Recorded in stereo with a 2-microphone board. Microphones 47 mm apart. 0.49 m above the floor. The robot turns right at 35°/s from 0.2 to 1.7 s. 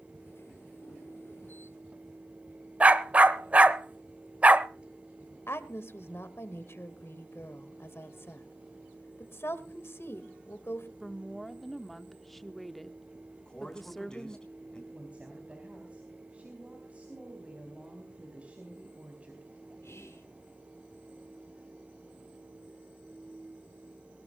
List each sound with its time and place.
2.8 s a dog barking: 30° right (ahead or behind), 0.6 m
5.5 s a woman speaking: 65° left (ahead or behind), 1.6 m
11.0 s a woman speaking: 5° left (ahead or behind), 0.7 m
13.4 s a man speaking: 15° left (ahead or behind), 3.5 m
14.9 s a woman speaking: 30° right (ahead or behind), 4 m
19.8 s whispering: 70° left (ahead or behind), 3 m